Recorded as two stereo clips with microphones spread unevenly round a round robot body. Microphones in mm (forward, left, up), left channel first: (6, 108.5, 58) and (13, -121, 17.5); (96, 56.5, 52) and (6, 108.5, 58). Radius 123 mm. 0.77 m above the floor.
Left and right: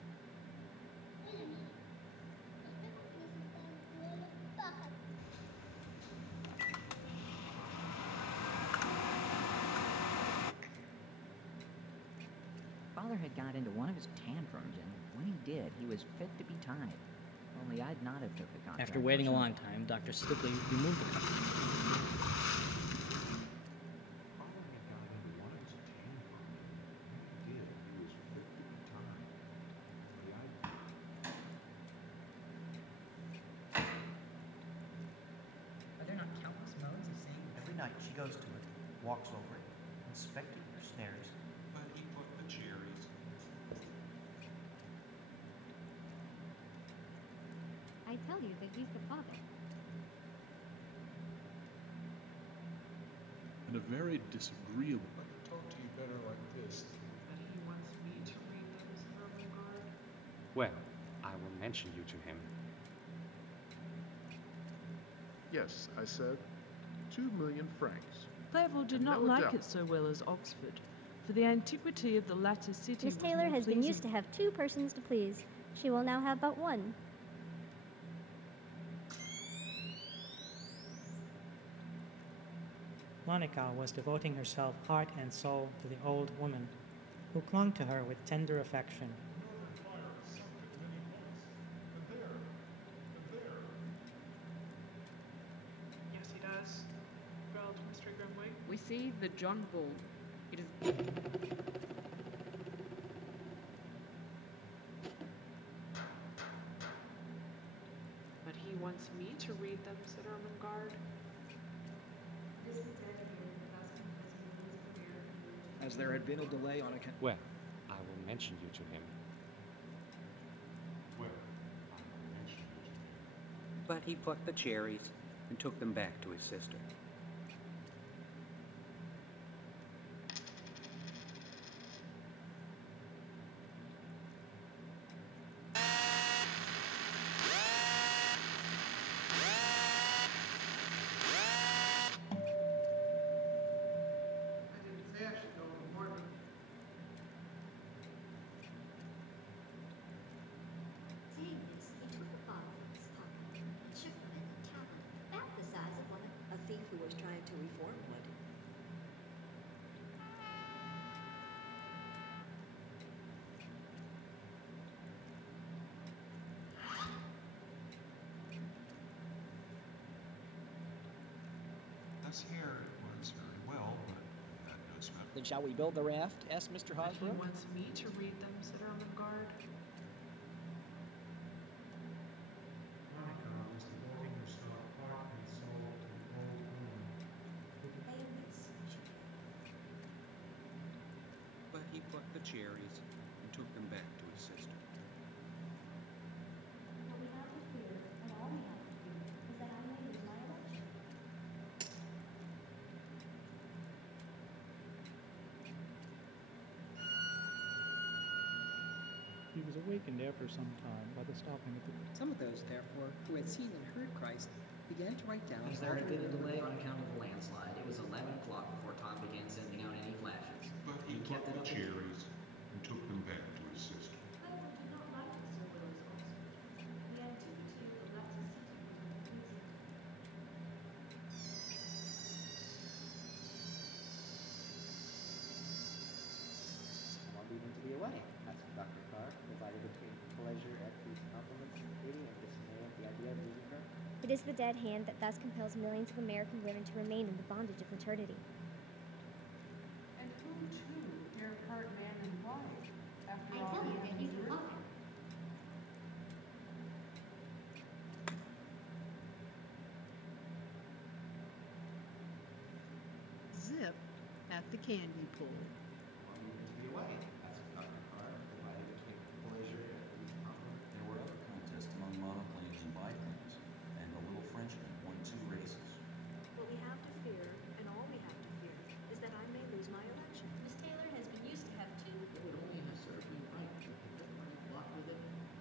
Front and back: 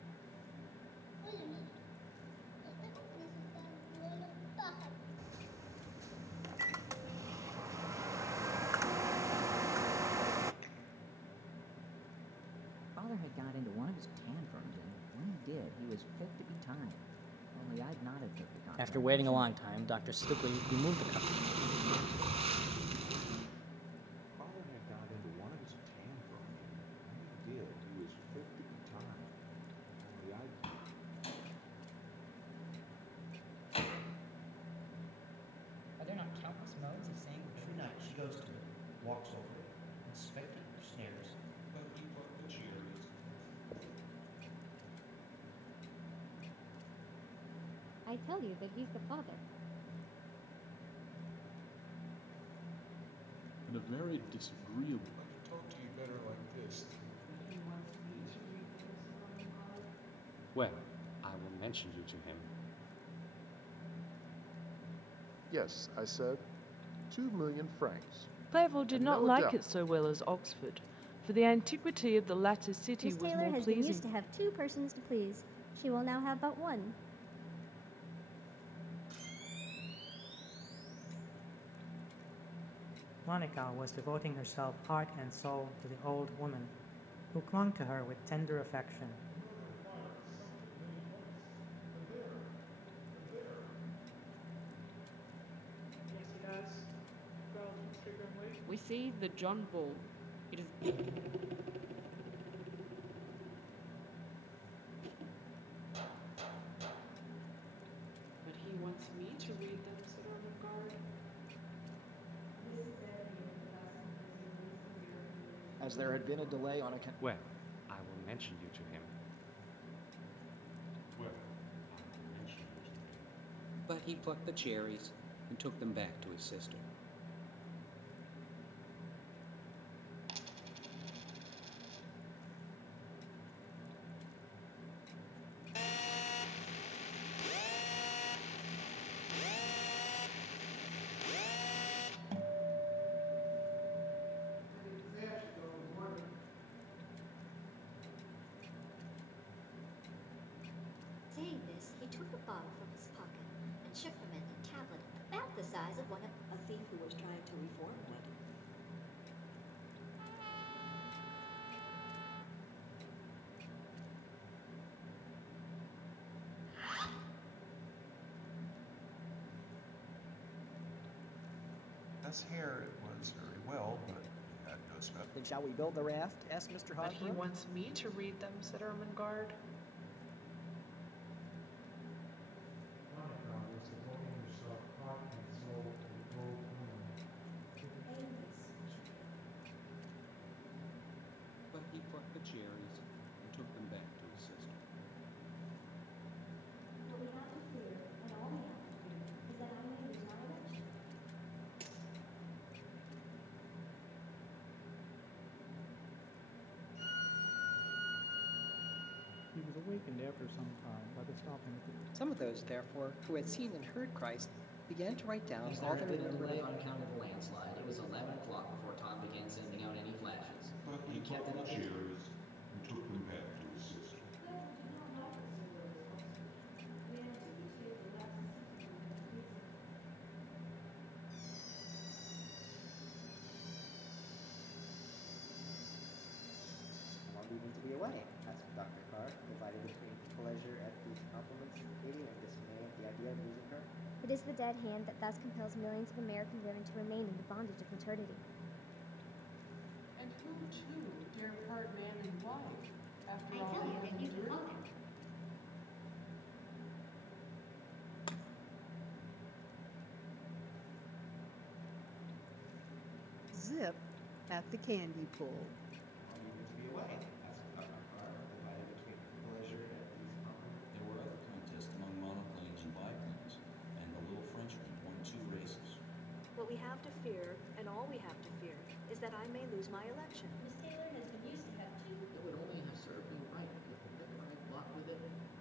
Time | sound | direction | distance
1.2 | a child speaking | 30° left | 6.5 m
5.2 | a microwave | 90° left | 0.9 m
10.6 | a finger snap | 10° right | 6.5 m
13.0 | a man speaking | 160° right | 0.8 m
18.8 | a man speaking | 125° left | 0.7 m
20.2 | breathing | 130° left | 3 m
24.4 | a man speaking | 100° left | 1.9 m
30.6 | a door slam | 5° right | 4 m
36.0 | a man speaking | 135° left | 4.5 m
37.5 | a man speaking | 170° right | 4 m
41.7 | a man speaking | 65° right | 5 m
43.4 | writing | 115° right | 4 m
48.1 | a woman speaking | 115° left | 0.6 m
53.7 | a man speaking | 60° right | 1.2 m
55.2 | a man speaking | 155° left | 4 m
57.3 | a woman speaking | 105° right | 8 m
60.5 | a man speaking | straight ahead | 1.8 m
65.5 | a man speaking | 110° left | 0.9 m
68.5 | a woman speaking | 70° left | 0.7 m
73.0 | a woman speaking | 150° right | 0.6 m
79.1 | a camera shutter | 160° right | 5 m
83.3 | a man speaking | 80° right | 1.0 m
89.3 | a man speaking | 140° right | 4.5 m
96.1 | a woman speaking | 100° right | 3.5 m
98.7 | a woman speaking | 140° left | 0.8 m
100.8 | cutlery clinking | straight behind | 0.8 m
105.9 | a gunshot | 130° left | 2.5 m
108.5 | a woman speaking | 175° right | 3 m
112.6 | a woman speaking | 105° right | 9 m
115.8 | a man speaking | 125° left | 1.3 m
117.2 | a man speaking | 95° right | 0.8 m
121.2 | a man speaking | 20° right | 7 m
123.9 | a man speaking | straight behind | 1.0 m
130.3 | a dropped coin | 130° left | 1.5 m
135.8 | a phone buzzing | 50° right | 0.8 m
142.3 | a guitar | 155° left | 1.7 m
144.7 | a woman speaking | 100° right | 9.5 m
151.3 | a woman speaking | 60° left | 3 m
156.5 | a woman speaking | 35° right | 3 m
160.2 | a trumpet | 110° left | 1.2 m
166.7 | a zipper | 70° left | 4.5 m
172.2 | a man speaking | 85° left | 4 m
175.3 | a man speaking | 60° right | 0.6 m
177.0 | a woman speaking | 65° left | 3.5 m
183.1 | a man speaking | 130° right | 9.5 m
188.1 | a woman speaking | 70° right | 6 m
191.7 | a man speaking | 70° right | 1.0 m
197.1 | a woman speaking | 5° left | 7 m
201.8 | a dropped coin | 165° right | 1.1 m
206.9 | a violin | 30° right | 10 m
209.6 | a man speaking | 80° right | 0.7 m
212.2 | a man speaking | 50° left | 1.9 m
215.6 | a man speaking | 5° left | 10 m
220.8 | a man speaking | 135° right | 7 m
224.4 | a woman speaking | 85° right | 10 m
231.3 | a squeak | 60° right | 5 m
237.3 | a man speaking | 20° left | 2 m
244.2 | a woman speaking | 55° right | 0.5 m
250.2 | a woman speaking | 15° left | 6 m
253.5 | a woman speaking | 20° right | 8.5 m
258.3 | chopping | 5° left | 1.8 m
263.5 | a woman speaking | 95° left | 0.7 m
266.2 | a man speaking | 20° right | 8.5 m
270.9 | a man speaking | 10° right | 6 m
276.6 | a woman speaking | 55° left | 2.5 m
280.6 | a woman speaking | 65° right | 4 m
282.3 | a man speaking | 20° left | 9 m